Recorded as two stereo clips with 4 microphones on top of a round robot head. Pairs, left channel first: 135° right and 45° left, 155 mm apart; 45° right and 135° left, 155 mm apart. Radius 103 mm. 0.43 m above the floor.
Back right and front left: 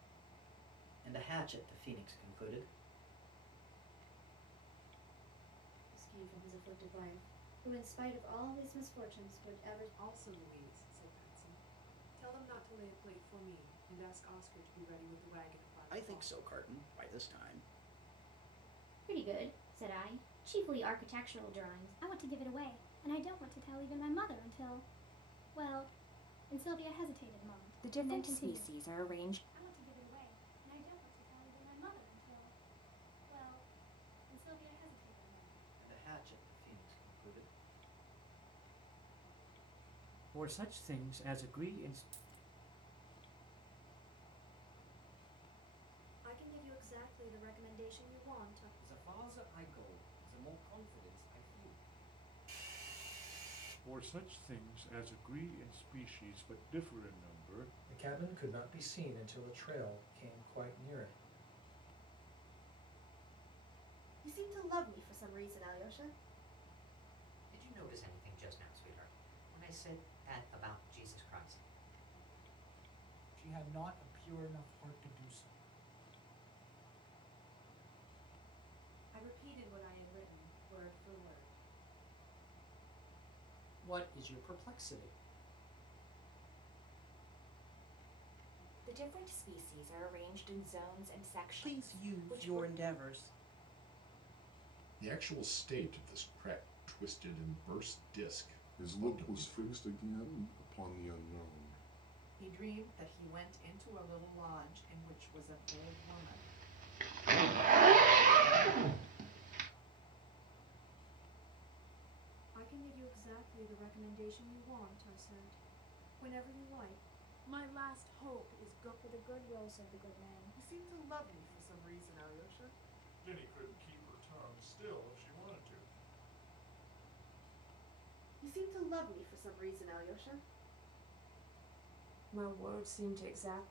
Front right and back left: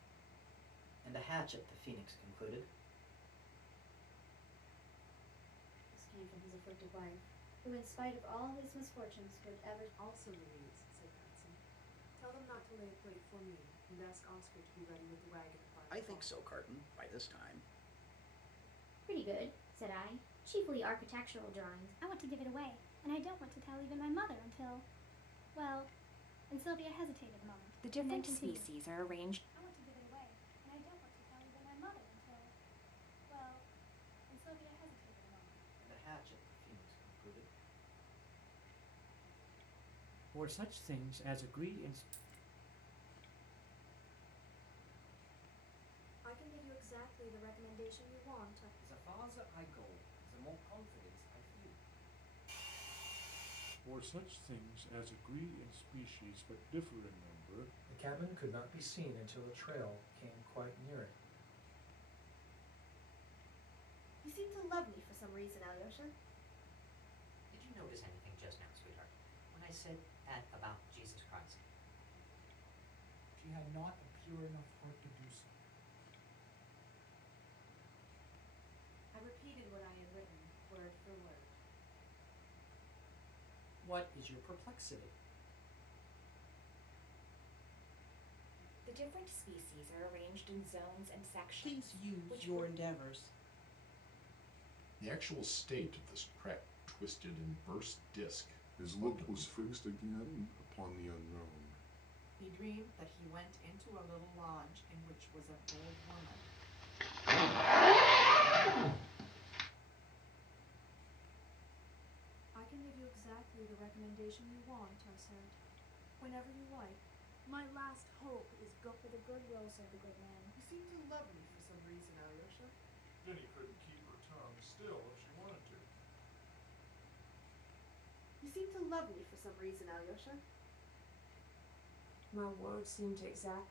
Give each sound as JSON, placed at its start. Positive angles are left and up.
{"t": 1.0, "sound": "a man speaking", "azimuth_deg": 70, "distance_m": 2.0}
{"t": 5.9, "sound": "a woman speaking", "azimuth_deg": 50, "distance_m": 2.5}
{"t": 10.0, "sound": "a woman speaking", "azimuth_deg": 25, "distance_m": 1.9}
{"t": 15.9, "sound": "a man speaking", "azimuth_deg": 40, "distance_m": 1.0}
{"t": 19.1, "sound": "a woman speaking", "azimuth_deg": 65, "distance_m": 1.1}
{"t": 22.0, "sound": "a woman speaking", "azimuth_deg": -150, "distance_m": 1.3}
{"t": 27.8, "sound": "a woman speaking", "azimuth_deg": -125, "distance_m": 0.7}
{"t": 29.5, "sound": "a woman speaking", "azimuth_deg": 55, "distance_m": 3.5}
{"t": 35.8, "sound": "a man speaking", "azimuth_deg": 65, "distance_m": 3.0}
{"t": 40.3, "sound": "a man speaking", "azimuth_deg": 95, "distance_m": 1.1}
{"t": 42.1, "sound": "a dropped coin", "azimuth_deg": 100, "distance_m": 0.6}
{"t": 46.2, "sound": "a woman speaking", "azimuth_deg": 25, "distance_m": 2.0}
{"t": 48.8, "sound": "a man speaking", "azimuth_deg": 65, "distance_m": 3.5}
{"t": 52.5, "sound": "a hair dryer", "azimuth_deg": 75, "distance_m": 3.0}
{"t": 53.9, "sound": "a man speaking", "azimuth_deg": 120, "distance_m": 1.0}
{"t": 57.9, "sound": "a man speaking", "azimuth_deg": 75, "distance_m": 3.0}
{"t": 64.2, "sound": "a woman speaking", "azimuth_deg": 25, "distance_m": 1.5}
{"t": 67.5, "sound": "a man speaking", "azimuth_deg": 75, "distance_m": 3.5}
{"t": 73.4, "sound": "a man speaking", "azimuth_deg": 135, "distance_m": 1.8}
{"t": 79.1, "sound": "a woman speaking", "azimuth_deg": 70, "distance_m": 2.5}
{"t": 83.8, "sound": "a man speaking", "azimuth_deg": -105, "distance_m": 1.4}
{"t": 88.9, "sound": "a woman speaking", "azimuth_deg": 110, "distance_m": 1.8}
{"t": 91.6, "sound": "a woman speaking", "azimuth_deg": -20, "distance_m": 1.0}
{"t": 95.0, "sound": "a man speaking", "azimuth_deg": 40, "distance_m": 2.5}
{"t": 98.8, "sound": "a man speaking", "azimuth_deg": -145, "distance_m": 0.8}
{"t": 102.4, "sound": "a woman speaking", "azimuth_deg": 65, "distance_m": 3.0}
{"t": 105.7, "sound": "a zipper", "azimuth_deg": 45, "distance_m": 0.9}
{"t": 112.5, "sound": "a woman speaking", "azimuth_deg": 45, "distance_m": 3.0}
{"t": 117.5, "sound": "a woman speaking", "azimuth_deg": 75, "distance_m": 1.1}
{"t": 119.0, "sound": "a woman speaking", "azimuth_deg": -100, "distance_m": 1.0}
{"t": 120.6, "sound": "a woman speaking", "azimuth_deg": 120, "distance_m": 1.5}
{"t": 123.2, "sound": "a man speaking", "azimuth_deg": 75, "distance_m": 3.5}
{"t": 128.4, "sound": "a woman speaking", "azimuth_deg": 40, "distance_m": 1.2}
{"t": 132.3, "sound": "a woman speaking", "azimuth_deg": 0, "distance_m": 1.1}